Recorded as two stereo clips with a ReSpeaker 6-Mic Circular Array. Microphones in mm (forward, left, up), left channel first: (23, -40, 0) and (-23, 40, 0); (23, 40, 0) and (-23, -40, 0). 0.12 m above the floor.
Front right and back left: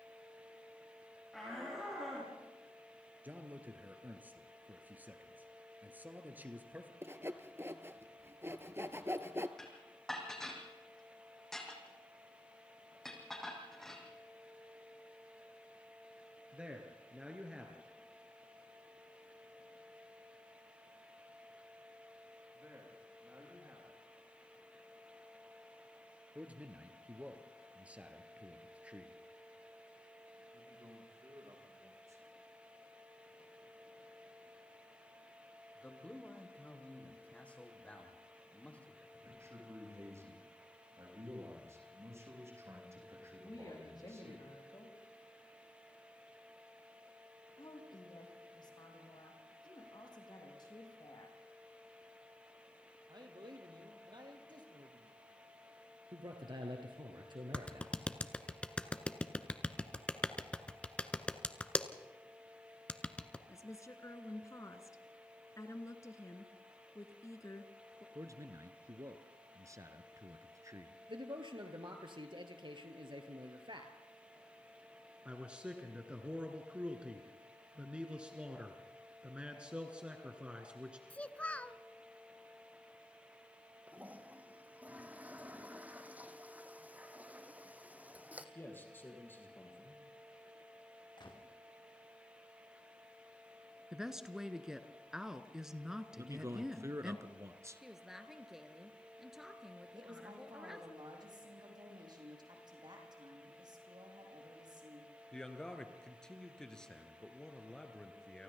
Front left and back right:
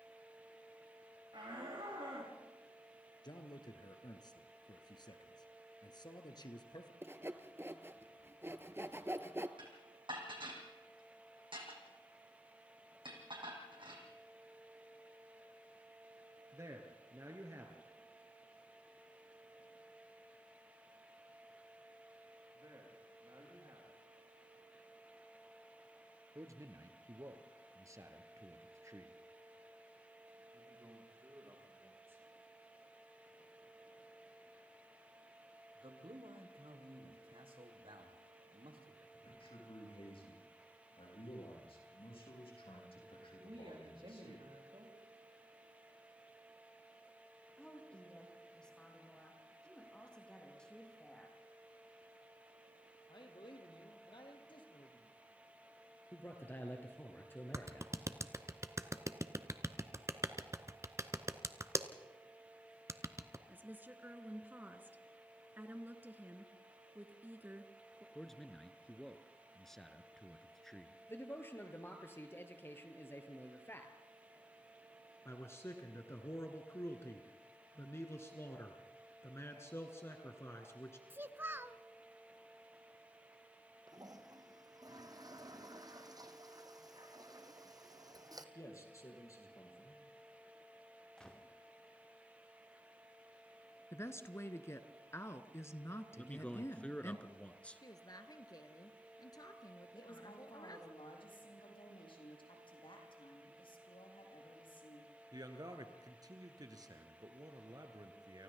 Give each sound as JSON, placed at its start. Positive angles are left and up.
{"t": 1.3, "sound": "a shout", "azimuth_deg": -150, "distance_m": 7.0}
{"t": 3.2, "sound": "a man speaking", "azimuth_deg": 55, "distance_m": 2.0}
{"t": 7.0, "sound": "sawing", "azimuth_deg": 180, "distance_m": 1.1}
{"t": 9.6, "sound": "dishes clattering", "azimuth_deg": -145, "distance_m": 4.5}
{"t": 16.5, "sound": "a man speaking", "azimuth_deg": -165, "distance_m": 2.5}
{"t": 22.6, "sound": "a man speaking", "azimuth_deg": -170, "distance_m": 9.0}
{"t": 26.4, "sound": "a man speaking", "azimuth_deg": -165, "distance_m": 2.0}
{"t": 30.5, "sound": "a man speaking", "azimuth_deg": 175, "distance_m": 6.5}
{"t": 35.8, "sound": "a man speaking", "azimuth_deg": -135, "distance_m": 4.5}
{"t": 39.1, "sound": "a man speaking", "azimuth_deg": 60, "distance_m": 7.0}
{"t": 43.4, "sound": "a woman speaking", "azimuth_deg": -100, "distance_m": 7.0}
{"t": 47.6, "sound": "a woman speaking", "azimuth_deg": -20, "distance_m": 6.5}
{"t": 53.1, "sound": "a man speaking", "azimuth_deg": 85, "distance_m": 3.0}
{"t": 56.1, "sound": "a man speaking", "azimuth_deg": 120, "distance_m": 2.5}
{"t": 57.5, "sound": "a clap", "azimuth_deg": -125, "distance_m": 1.0}
{"t": 63.5, "sound": "a woman speaking", "azimuth_deg": -65, "distance_m": 1.6}
{"t": 68.2, "sound": "a man speaking", "azimuth_deg": 145, "distance_m": 1.3}
{"t": 71.1, "sound": "a man speaking", "azimuth_deg": 120, "distance_m": 2.5}
{"t": 75.2, "sound": "a man speaking", "azimuth_deg": 55, "distance_m": 1.8}
{"t": 81.1, "sound": "a child speaking", "azimuth_deg": -110, "distance_m": 0.7}
{"t": 83.9, "sound": "a toilet flushing", "azimuth_deg": -165, "distance_m": 1.4}
{"t": 88.5, "sound": "a man speaking", "azimuth_deg": 5, "distance_m": 4.5}
{"t": 91.2, "sound": "a gunshot", "azimuth_deg": -20, "distance_m": 3.5}
{"t": 93.9, "sound": "a woman speaking", "azimuth_deg": 40, "distance_m": 1.2}
{"t": 96.2, "sound": "a man speaking", "azimuth_deg": 125, "distance_m": 1.3}
{"t": 97.8, "sound": "a woman speaking", "azimuth_deg": 35, "distance_m": 1.8}
{"t": 100.0, "sound": "a woman speaking", "azimuth_deg": 80, "distance_m": 7.0}
{"t": 105.3, "sound": "a man speaking", "azimuth_deg": -140, "distance_m": 2.0}